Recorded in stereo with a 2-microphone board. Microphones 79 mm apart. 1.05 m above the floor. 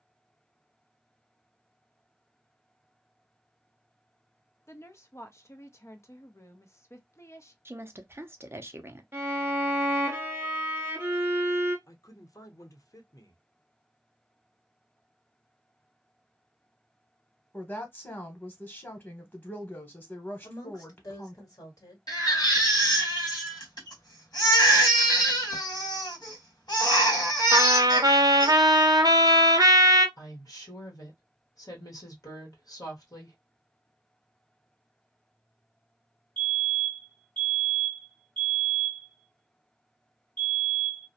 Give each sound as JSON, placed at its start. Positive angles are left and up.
{"t": 4.7, "sound": "a woman speaking", "side_deg": 35, "distance_m": 0.6}
{"t": 7.7, "sound": "a woman speaking", "side_deg": -30, "distance_m": 0.5}
{"t": 9.1, "sound": "a violin", "side_deg": -30, "distance_m": 0.7}
{"t": 11.9, "sound": "a man speaking", "side_deg": 45, "distance_m": 0.7}
{"t": 17.5, "sound": "a woman speaking", "side_deg": 25, "distance_m": 1.0}
{"t": 20.4, "sound": "a woman speaking", "side_deg": 45, "distance_m": 1.5}
{"t": 22.1, "sound": "a baby crying", "side_deg": 60, "distance_m": 1.3}
{"t": 27.5, "sound": "a trumpet", "side_deg": -55, "distance_m": 0.6}
{"t": 30.2, "sound": "a woman speaking", "side_deg": 45, "distance_m": 1.3}
{"t": 36.4, "sound": "a fire alarm", "side_deg": 15, "distance_m": 1.5}